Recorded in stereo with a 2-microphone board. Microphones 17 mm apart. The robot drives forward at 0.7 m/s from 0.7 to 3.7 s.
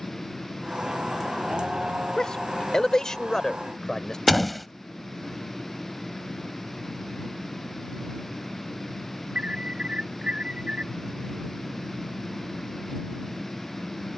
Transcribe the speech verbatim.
Crisp elevation rudder, cried Mister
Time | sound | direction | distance
2.2 | a man speaking | 40° left (ahead or behind) | ?
4.3 | a door slam | 5° left (ahead or behind) | ?
9.3 | an alarm | 75° right (ahead or behind) | ?